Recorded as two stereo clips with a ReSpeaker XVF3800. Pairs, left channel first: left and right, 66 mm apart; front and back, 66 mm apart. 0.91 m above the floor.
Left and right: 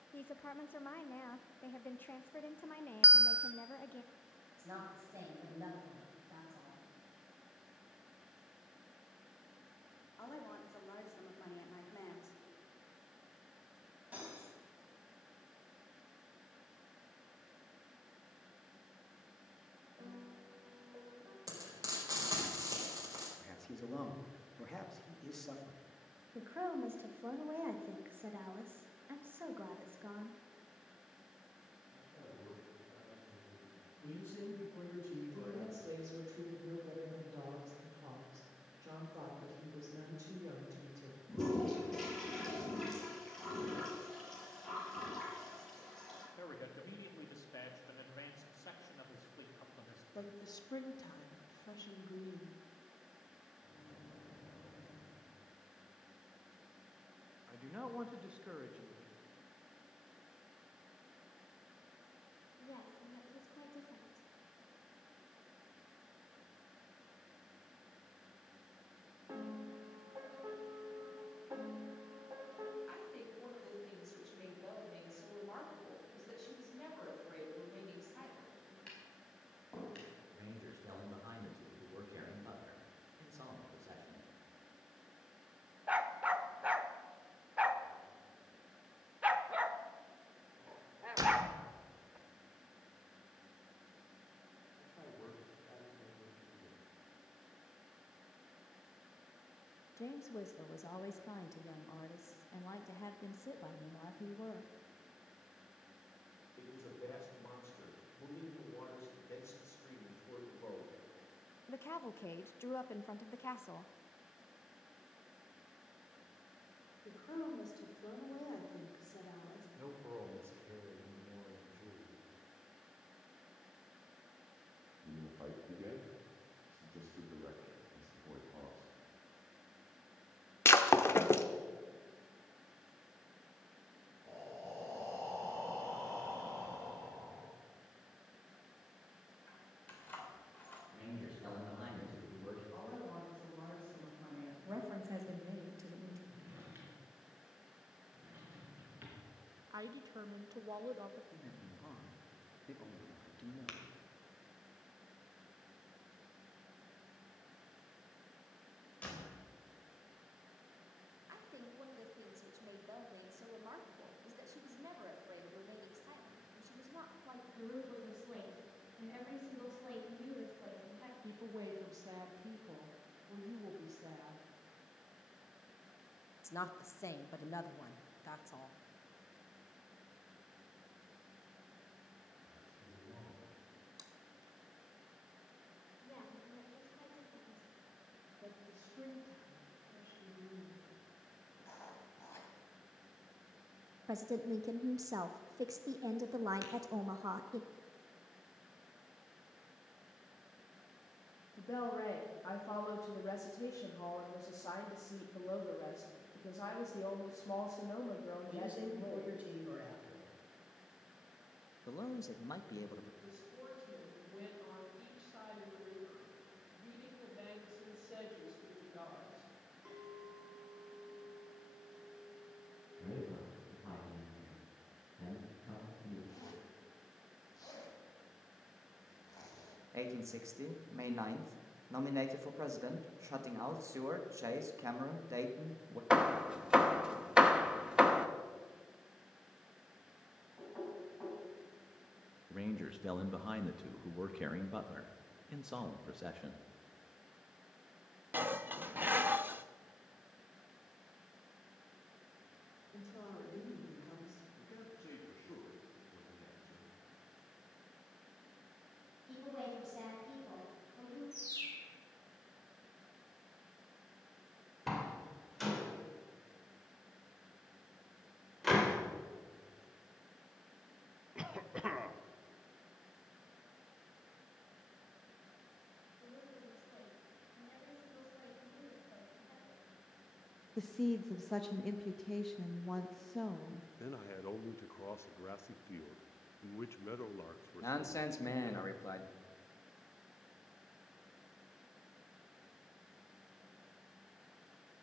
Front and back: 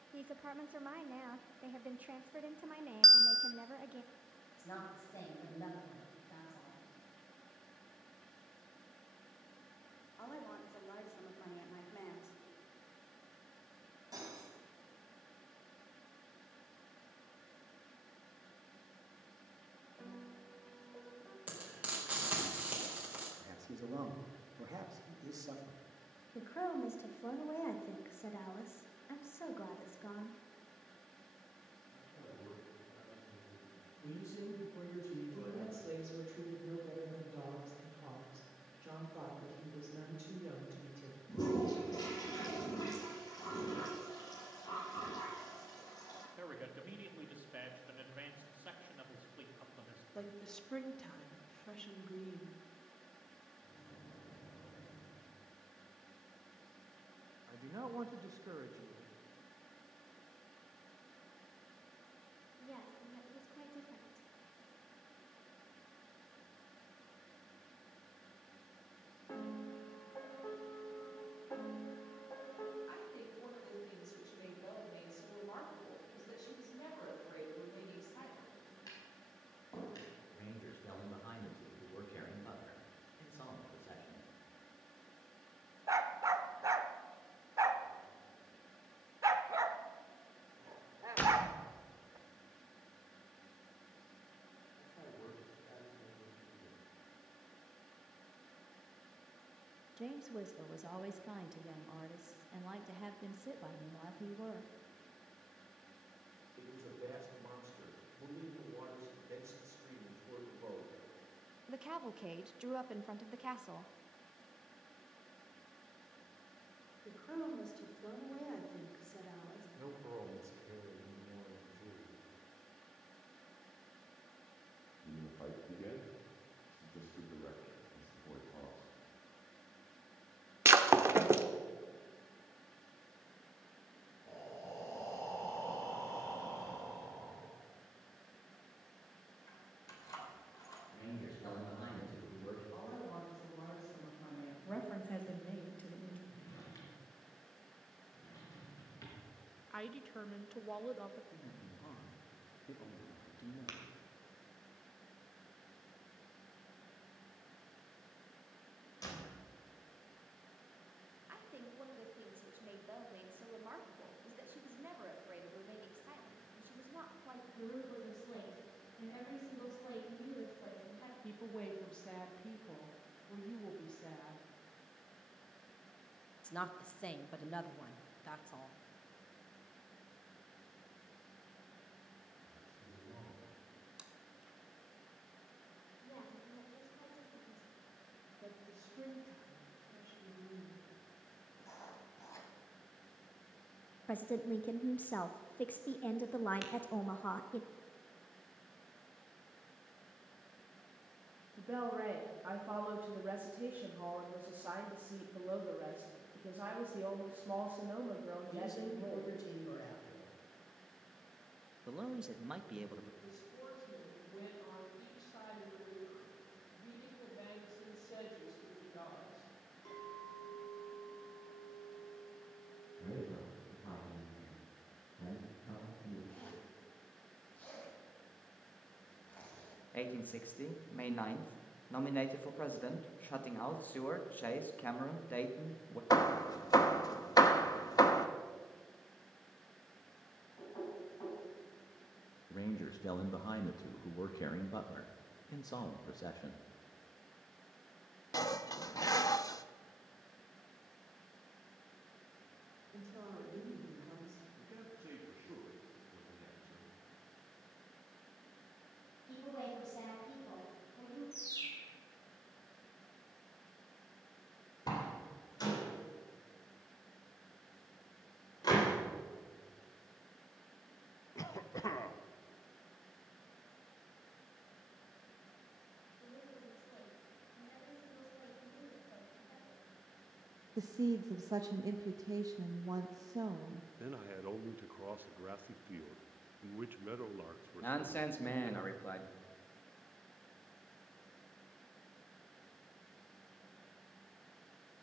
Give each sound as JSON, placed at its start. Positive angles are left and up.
{"t": 0.1, "sound": "a woman speaking", "azimuth_deg": 130, "distance_m": 0.6}
{"t": 3.0, "sound": "a bell", "azimuth_deg": -155, "distance_m": 0.5}
{"t": 4.6, "sound": "a woman speaking", "azimuth_deg": -35, "distance_m": 4.0}
{"t": 10.2, "sound": "a woman speaking", "azimuth_deg": 45, "distance_m": 1.9}
{"t": 14.1, "sound": "cutlery clinking", "azimuth_deg": -155, "distance_m": 3.5}
{"t": 20.0, "sound": "a piano", "azimuth_deg": -90, "distance_m": 2.0}
{"t": 21.5, "sound": "frying", "azimuth_deg": -115, "distance_m": 4.5}
{"t": 23.4, "sound": "a man speaking", "azimuth_deg": 175, "distance_m": 1.7}
{"t": 26.4, "sound": "a woman speaking", "azimuth_deg": -40, "distance_m": 1.4}
{"t": 31.9, "sound": "a man speaking", "azimuth_deg": 20, "distance_m": 7.0}
{"t": 34.0, "sound": "a man speaking", "azimuth_deg": 30, "distance_m": 8.5}
{"t": 35.3, "sound": "a woman speaking", "azimuth_deg": -120, "distance_m": 3.0}
{"t": 41.3, "sound": "a toilet flushing", "azimuth_deg": 5, "distance_m": 5.0}
{"t": 46.4, "sound": "a man speaking", "azimuth_deg": 115, "distance_m": 1.6}
{"t": 50.1, "sound": "a woman speaking", "azimuth_deg": 80, "distance_m": 1.4}
{"t": 53.6, "sound": "a microwave", "azimuth_deg": 40, "distance_m": 6.5}
{"t": 57.5, "sound": "a man speaking", "azimuth_deg": -160, "distance_m": 1.2}
{"t": 62.6, "sound": "a woman speaking", "azimuth_deg": 80, "distance_m": 2.5}
{"t": 69.3, "sound": "a piano", "azimuth_deg": -50, "distance_m": 2.5}
{"t": 72.9, "sound": "a woman speaking", "azimuth_deg": 0, "distance_m": 5.5}
{"t": 78.9, "sound": "tapping", "azimuth_deg": 15, "distance_m": 5.0}
{"t": 80.3, "sound": "a man speaking", "azimuth_deg": -55, "distance_m": 2.5}
{"t": 85.9, "sound": "a dog barking", "azimuth_deg": -155, "distance_m": 0.8}
{"t": 91.2, "sound": "a door slam", "azimuth_deg": -65, "distance_m": 1.7}
{"t": 94.8, "sound": "a man speaking", "azimuth_deg": 20, "distance_m": 3.5}
{"t": 100.0, "sound": "a woman speaking", "azimuth_deg": 100, "distance_m": 1.2}
{"t": 106.6, "sound": "a man speaking", "azimuth_deg": 135, "distance_m": 2.5}
{"t": 111.7, "sound": "a woman speaking", "azimuth_deg": 105, "distance_m": 0.6}
{"t": 117.0, "sound": "a woman speaking", "azimuth_deg": 80, "distance_m": 2.5}
{"t": 119.8, "sound": "a man speaking", "azimuth_deg": -140, "distance_m": 2.5}
{"t": 125.0, "sound": "a man speaking", "azimuth_deg": -45, "distance_m": 1.7}
{"t": 130.7, "sound": "breaking glass", "azimuth_deg": 135, "distance_m": 0.9}
{"t": 134.2, "sound": "breathing", "azimuth_deg": 45, "distance_m": 7.5}
{"t": 139.5, "sound": "keys jangling", "azimuth_deg": 30, "distance_m": 3.0}
{"t": 140.9, "sound": "a man speaking", "azimuth_deg": 0, "distance_m": 6.5}
{"t": 142.7, "sound": "a woman speaking", "azimuth_deg": 20, "distance_m": 5.5}
{"t": 144.7, "sound": "a woman speaking", "azimuth_deg": -65, "distance_m": 1.8}
{"t": 146.3, "sound": "a drawer", "azimuth_deg": -35, "distance_m": 4.0}
{"t": 149.7, "sound": "a woman speaking", "azimuth_deg": -80, "distance_m": 0.9}
{"t": 151.3, "sound": "a man speaking", "azimuth_deg": 10, "distance_m": 1.8}
{"t": 153.7, "sound": "tapping", "azimuth_deg": 175, "distance_m": 2.0}
{"t": 159.0, "sound": "a door slam", "azimuth_deg": 20, "distance_m": 3.5}
{"t": 161.3, "sound": "a woman speaking", "azimuth_deg": -120, "distance_m": 1.8}
{"t": 167.6, "sound": "a woman speaking", "azimuth_deg": -5, "distance_m": 6.0}
{"t": 171.2, "sound": "a woman speaking", "azimuth_deg": -75, "distance_m": 1.2}
{"t": 176.4, "sound": "a woman speaking", "azimuth_deg": 65, "distance_m": 0.8}
{"t": 182.4, "sound": "a man speaking", "azimuth_deg": -135, "distance_m": 4.0}
{"t": 184.0, "sound": "chewing", "azimuth_deg": -105, "distance_m": 0.9}
{"t": 186.0, "sound": "a woman speaking", "azimuth_deg": 20, "distance_m": 3.5}
{"t": 188.4, "sound": "a woman speaking", "azimuth_deg": -140, "distance_m": 2.5}
{"t": 191.6, "sound": "writing", "azimuth_deg": 40, "distance_m": 2.5}
{"t": 194.1, "sound": "a woman speaking", "azimuth_deg": -65, "distance_m": 0.7}
{"t": 196.6, "sound": "tapping", "azimuth_deg": -95, "distance_m": 1.7}
{"t": 201.6, "sound": "a woman speaking", "azimuth_deg": 125, "distance_m": 1.5}
{"t": 208.5, "sound": "a man speaking", "azimuth_deg": -20, "distance_m": 3.5}
{"t": 211.9, "sound": "a man speaking", "azimuth_deg": 105, "distance_m": 1.0}
{"t": 213.2, "sound": "a woman speaking", "azimuth_deg": -10, "distance_m": 5.5}
{"t": 219.8, "sound": "a clink", "azimuth_deg": -10, "distance_m": 6.0}
{"t": 223.0, "sound": "a man speaking", "azimuth_deg": 10, "distance_m": 7.5}
{"t": 226.3, "sound": "a zipper", "azimuth_deg": 60, "distance_m": 3.5}
{"t": 229.9, "sound": "a man speaking", "azimuth_deg": -60, "distance_m": 1.3}
{"t": 236.1, "sound": "hammering", "azimuth_deg": -15, "distance_m": 0.9}
{"t": 240.6, "sound": "knocking", "azimuth_deg": 0, "distance_m": 5.5}
{"t": 242.5, "sound": "a man speaking", "azimuth_deg": -10, "distance_m": 0.7}
{"t": 248.3, "sound": "dishes clattering", "azimuth_deg": -30, "distance_m": 0.5}
{"t": 252.9, "sound": "a woman speaking", "azimuth_deg": 140, "distance_m": 3.0}
{"t": 254.6, "sound": "a man speaking", "azimuth_deg": 135, "distance_m": 1.7}
{"t": 259.3, "sound": "a woman speaking", "azimuth_deg": -5, "distance_m": 6.5}
{"t": 261.3, "sound": "a bird", "azimuth_deg": 45, "distance_m": 7.5}
{"t": 264.9, "sound": "a door slam", "azimuth_deg": 0, "distance_m": 3.0}
{"t": 271.4, "sound": "a cough", "azimuth_deg": -15, "distance_m": 0.8}
{"t": 276.2, "sound": "a woman speaking", "azimuth_deg": 40, "distance_m": 5.0}
{"t": 280.8, "sound": "a woman speaking", "azimuth_deg": 175, "distance_m": 0.7}
{"t": 284.0, "sound": "a man speaking", "azimuth_deg": 125, "distance_m": 0.6}
{"t": 287.8, "sound": "a man speaking", "azimuth_deg": 55, "distance_m": 1.2}